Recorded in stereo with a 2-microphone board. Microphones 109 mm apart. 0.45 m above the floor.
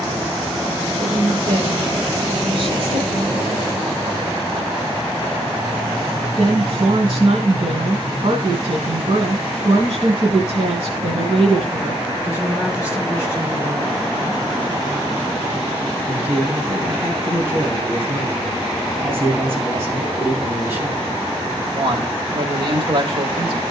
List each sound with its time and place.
1.0 s a woman speaking: 60° right (ahead or behind), 2 m
6.4 s a woman speaking: 60° right (ahead or behind), 2 m
12.2 s a woman speaking: 20° right (ahead or behind), 5.5 m
16.1 s a man speaking: 25° right (ahead or behind), 3.5 m
21.7 s a man speaking: 55° right (ahead or behind), 1.9 m